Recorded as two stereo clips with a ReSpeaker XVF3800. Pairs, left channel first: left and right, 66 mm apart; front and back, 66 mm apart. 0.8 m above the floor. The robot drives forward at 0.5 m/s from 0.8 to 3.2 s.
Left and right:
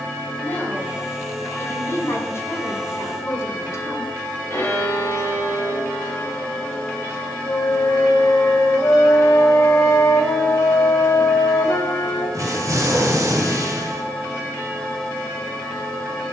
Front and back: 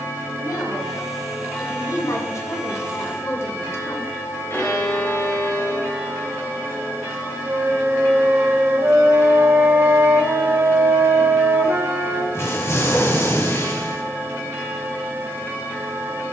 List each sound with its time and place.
0.3 s a woman speaking: 35° left, 3.5 m; by 4.2 s 45° left, 2.5 m
4.5 s a violin: 50° left, 5.5 m
7.5 s a flute: 125° left, 1.3 m
12.3 s an explosion: 55° right, 2.5 m